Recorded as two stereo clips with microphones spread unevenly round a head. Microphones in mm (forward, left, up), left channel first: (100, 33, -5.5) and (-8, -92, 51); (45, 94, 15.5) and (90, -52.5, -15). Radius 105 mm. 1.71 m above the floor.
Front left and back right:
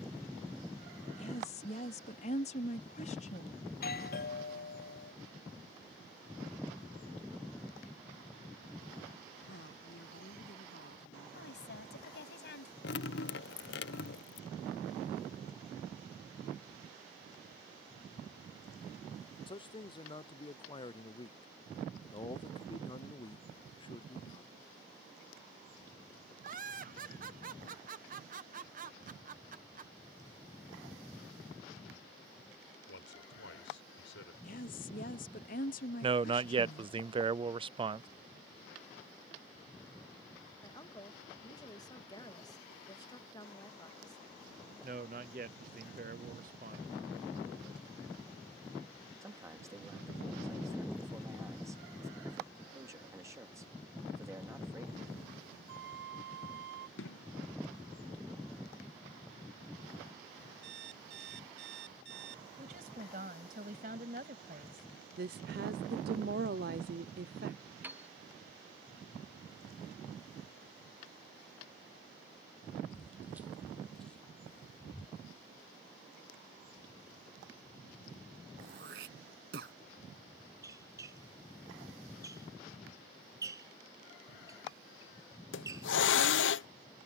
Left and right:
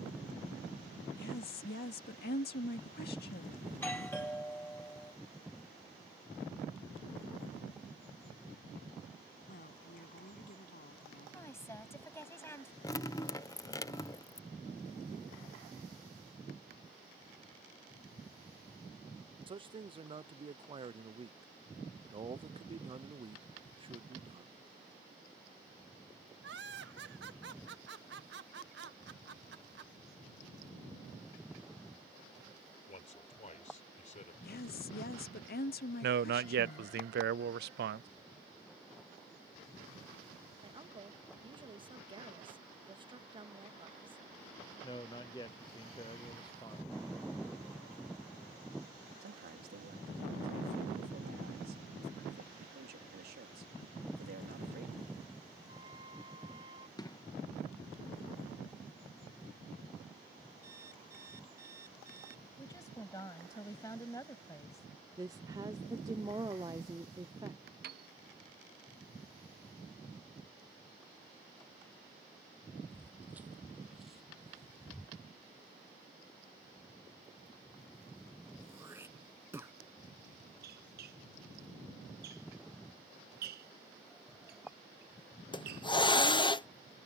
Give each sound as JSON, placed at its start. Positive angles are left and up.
{"t": 1.2, "sound": "a woman speaking", "azimuth_deg": 110}
{"t": 3.7, "sound": "a doorbell", "azimuth_deg": 30}
{"t": 9.5, "sound": "a woman speaking", "azimuth_deg": 90}
{"t": 11.3, "sound": "a woman speaking", "azimuth_deg": 35}
{"t": 12.8, "sound": "dripping", "azimuth_deg": 70}
{"t": 19.5, "sound": "a man speaking", "azimuth_deg": -15}
{"t": 26.4, "sound": "laughter", "azimuth_deg": -100}
{"t": 32.9, "sound": "a man speaking", "azimuth_deg": 75}
{"t": 34.4, "sound": "a woman speaking", "azimuth_deg": 95}
{"t": 36.0, "sound": "a man speaking", "azimuth_deg": -70}
{"t": 40.6, "sound": "a woman speaking", "azimuth_deg": -15}
{"t": 44.8, "sound": "a man speaking", "azimuth_deg": 180}
{"t": 49.2, "sound": "a man speaking", "azimuth_deg": -60}
{"t": 55.7, "sound": "a flute", "azimuth_deg": -145}
{"t": 57.0, "sound": "an explosion", "azimuth_deg": 55}
{"t": 60.6, "sound": "an alarm clock", "azimuth_deg": -155}
{"t": 62.6, "sound": "a woman speaking", "azimuth_deg": 180}
{"t": 65.2, "sound": "a woman speaking", "azimuth_deg": -150}
{"t": 67.8, "sound": "a piano", "azimuth_deg": -65}
{"t": 72.9, "sound": "footsteps", "azimuth_deg": -160}
{"t": 78.6, "sound": "throat clearing", "azimuth_deg": -155}
{"t": 80.6, "sound": "a squeak", "azimuth_deg": -65}
{"t": 85.5, "sound": "a hiss", "azimuth_deg": 50}